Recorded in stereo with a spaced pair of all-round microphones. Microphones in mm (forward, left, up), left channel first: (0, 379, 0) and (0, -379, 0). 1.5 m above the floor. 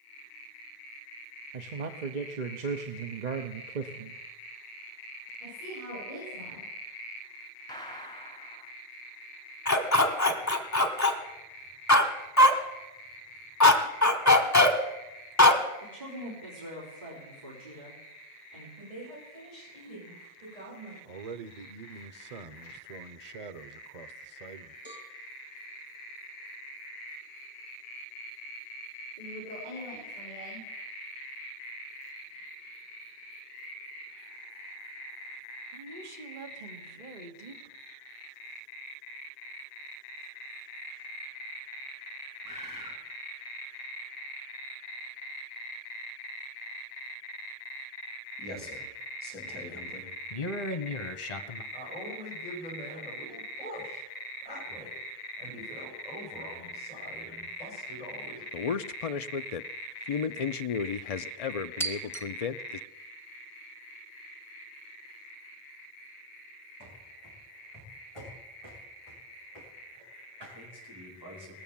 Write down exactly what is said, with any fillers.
I shall not forget your exertions in the garden at Clifton. I see how it is now. The children of Israel fled before Judah, and when they had finished eating, the garden of... Already the evening sun was throwing shadows across the sidewalk. We would go anywhere at twenty-eight. I knew she loved him very deeply. Yes, sir, said Teddy Humphrey. Nearer and nearer shot the... I only give the man a little push, that way, and he fell over on his side and busted all his... The worst punishment that human ingenuity has ever been able to invent is... Thanks to the advice of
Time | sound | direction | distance
1.5 | a man speaking | 65° right (ahead or behind) | 0.9 m
5.4 | a woman speaking | 85° right | 8.5 m
7.7 | a gunshot | 5° left (ahead or behind) | 1.4 m
9.7 | a dog barking | 20° left (ahead or behind) | 1.3 m
15.8 | a woman speaking | 70° right (ahead or behind) | 3.5 m
18.8 | a woman speaking | 50° right (ahead or behind) | 7.5 m
21.1 | a man speaking | 55° right (ahead or behind) | 0.8 m
24.9 | a cowbell | 25° right (ahead or behind) | 1.9 m
29.2 | a woman speaking | 75° right (ahead or behind) | 4 m
35.7 | a woman speaking | 70° right (ahead or behind) | 2.0 m
42.5 | a bird | 25° right (ahead or behind) | 3 m
48.4 | a man speaking | 10° right (ahead or behind) | 5.5 m
50.3 | a man speaking | 60° left (ahead or behind) | 0.9 m
51.7 | a man speaking | 75° right (ahead or behind) | 7.5 m
58.5 | a man speaking | 55° left (ahead or behind) | 0.6 m
61.8 | breaking glass | 5° left (ahead or behind) | 0.7 m
66.8 | running footsteps | 30° right (ahead or behind) | 4 m
70.5 | a man speaking | 30° right (ahead or behind) | 4.5 m